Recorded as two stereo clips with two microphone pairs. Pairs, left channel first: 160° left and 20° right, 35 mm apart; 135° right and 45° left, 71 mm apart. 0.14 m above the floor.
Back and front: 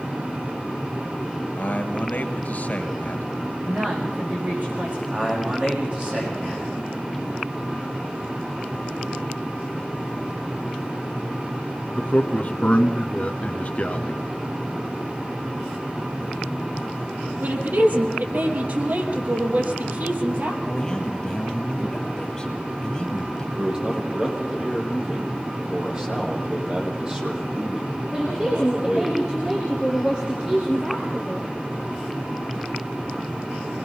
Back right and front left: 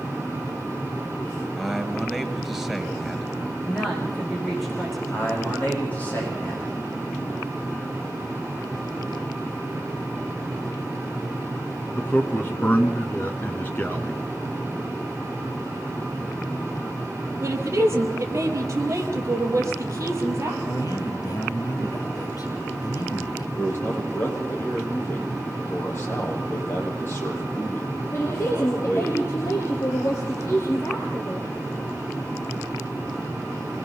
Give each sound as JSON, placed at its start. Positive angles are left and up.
{"t": 1.5, "sound": "a man speaking", "azimuth_deg": 130, "distance_m": 2.5}
{"t": 3.6, "sound": "a woman speaking", "azimuth_deg": -50, "distance_m": 9.5}
{"t": 5.1, "sound": "a man speaking", "azimuth_deg": -70, "distance_m": 10.0}
{"t": 12.0, "sound": "a man speaking", "azimuth_deg": 175, "distance_m": 1.3}
{"t": 17.4, "sound": "a woman speaking", "azimuth_deg": 0, "distance_m": 4.0}
{"t": 20.6, "sound": "a man speaking", "azimuth_deg": -130, "distance_m": 3.5}
{"t": 23.6, "sound": "a man speaking", "azimuth_deg": -80, "distance_m": 5.5}
{"t": 28.1, "sound": "a woman speaking", "azimuth_deg": -85, "distance_m": 4.0}